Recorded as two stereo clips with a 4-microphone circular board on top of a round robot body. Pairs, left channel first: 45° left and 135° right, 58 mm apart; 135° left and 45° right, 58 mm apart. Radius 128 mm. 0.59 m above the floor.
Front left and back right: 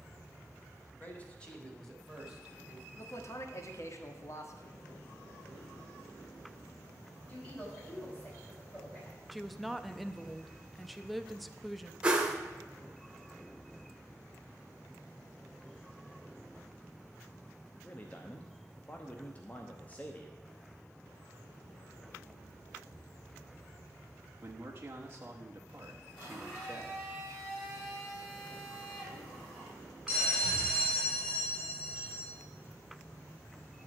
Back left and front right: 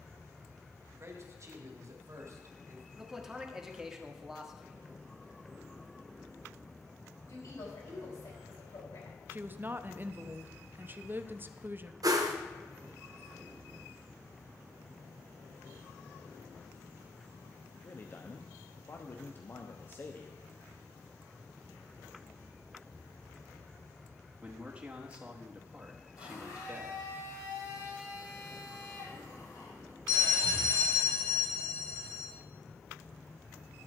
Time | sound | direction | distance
0.9 | a man speaking | 10° right | 2 m
3.0 | a man speaking | 35° left | 1.7 m
7.3 | a woman speaking | 115° left | 4.5 m
9.3 | a woman speaking | 45° right | 0.8 m
12.0 | a whoosh | 65° right | 0.8 m
17.8 | a man speaking | 100° left | 1.0 m
24.4 | a man speaking | 100° right | 1.2 m
26.2 | a blender | 135° left | 4.5 m
30.1 | a bell | 150° left | 3.5 m